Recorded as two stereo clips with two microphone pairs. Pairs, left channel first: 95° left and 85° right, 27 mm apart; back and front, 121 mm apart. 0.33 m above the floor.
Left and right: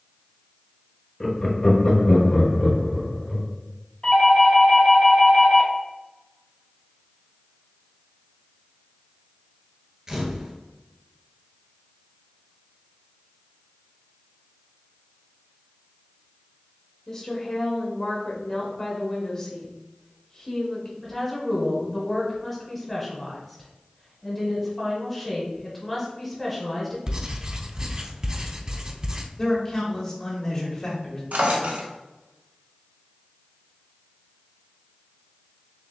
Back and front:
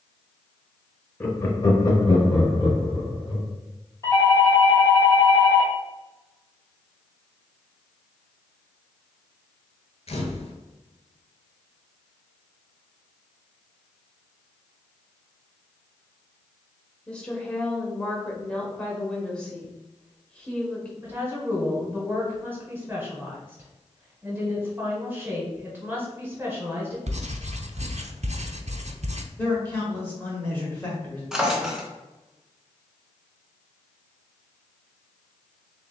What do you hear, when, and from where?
1.2 s laughter: 125° left, 0.9 m; by 3.5 s 150° left, 2 m
4.0 s a doorbell: 140° left, 2.0 m
10.1 s a camera shutter: 150° right, 1.1 m
17.1 s a woman speaking: 115° left, 0.9 m
21.0 s a woman speaking: 25° left, 1.4 m
27.1 s writing: 20° right, 0.5 m
29.4 s a man speaking: 135° left, 1.4 m
31.3 s a drawer: 80° right, 0.9 m